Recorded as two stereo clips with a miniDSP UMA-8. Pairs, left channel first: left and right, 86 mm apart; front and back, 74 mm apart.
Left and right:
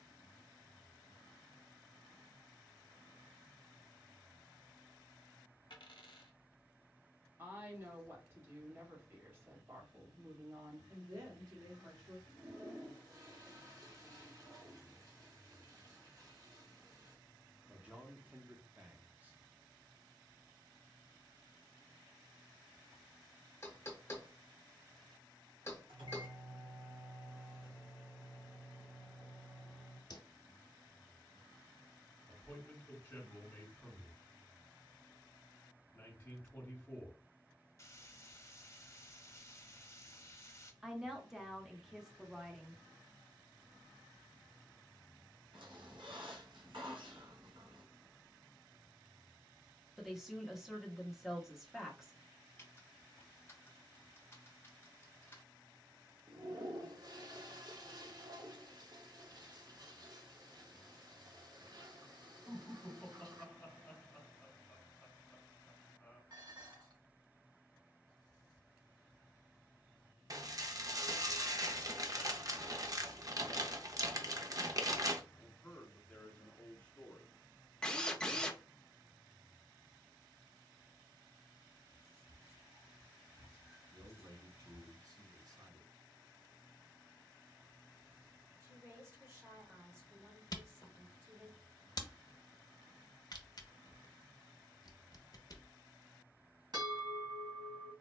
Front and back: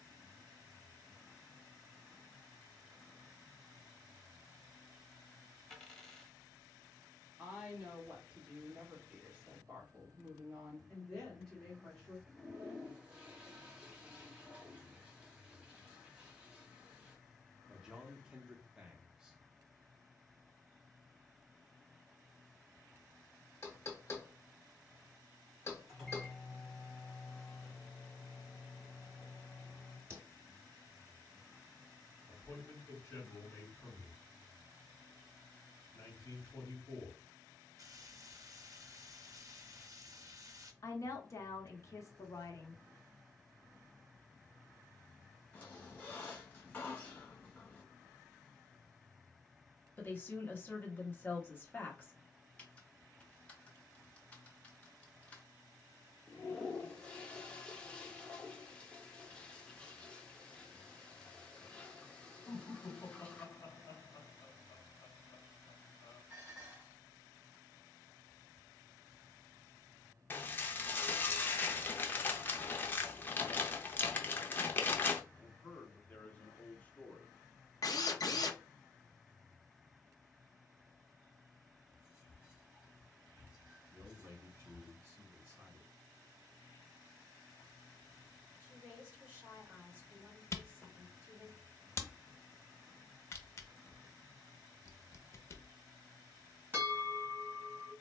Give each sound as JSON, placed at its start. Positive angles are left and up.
{"t": 5.7, "sound": "a dropped coin", "azimuth_deg": 85, "distance_m": 0.8}
{"t": 7.4, "sound": "a woman speaking", "azimuth_deg": -130, "distance_m": 1.5}
{"t": 10.9, "sound": "a woman speaking", "azimuth_deg": -80, "distance_m": 1.5}
{"t": 12.3, "sound": "a toilet flushing", "azimuth_deg": -110, "distance_m": 1.1}
{"t": 17.7, "sound": "a man speaking", "azimuth_deg": -120, "distance_m": 0.6}
{"t": 23.6, "sound": "knocking", "azimuth_deg": 40, "distance_m": 1.0}
{"t": 25.9, "sound": "a microwave", "azimuth_deg": -90, "distance_m": 1.8}
{"t": 30.1, "sound": "a whoosh", "azimuth_deg": 125, "distance_m": 0.7}
{"t": 32.3, "sound": "a man speaking", "azimuth_deg": 25, "distance_m": 1.3}
{"t": 37.8, "sound": "frying", "azimuth_deg": 140, "distance_m": 0.7}
{"t": 40.8, "sound": "a woman speaking", "azimuth_deg": -5, "distance_m": 0.9}
{"t": 45.5, "sound": "a squeak", "azimuth_deg": -70, "distance_m": 1.7}
{"t": 50.0, "sound": "a woman speaking", "azimuth_deg": -10, "distance_m": 0.9}
{"t": 52.6, "sound": "typing on a keyboard", "azimuth_deg": 55, "distance_m": 0.9}
{"t": 56.3, "sound": "a toilet flushing", "azimuth_deg": -75, "distance_m": 0.7}
{"t": 62.5, "sound": "laughter", "azimuth_deg": 15, "distance_m": 1.4}
{"t": 66.3, "sound": "dishes clattering", "azimuth_deg": -110, "distance_m": 1.4}
{"t": 70.3, "sound": "dishes clattering", "azimuth_deg": -60, "distance_m": 0.5}
{"t": 75.3, "sound": "a man speaking", "azimuth_deg": 30, "distance_m": 0.7}
{"t": 77.8, "sound": "a drill", "azimuth_deg": 10, "distance_m": 0.6}
{"t": 81.9, "sound": "whispering", "azimuth_deg": -110, "distance_m": 1.7}
{"t": 83.9, "sound": "a man speaking", "azimuth_deg": -125, "distance_m": 1.9}
{"t": 88.6, "sound": "a woman speaking", "azimuth_deg": -125, "distance_m": 1.6}
{"t": 90.5, "sound": "a camera shutter", "azimuth_deg": 50, "distance_m": 0.6}
{"t": 96.7, "sound": "a bell", "azimuth_deg": -120, "distance_m": 2.5}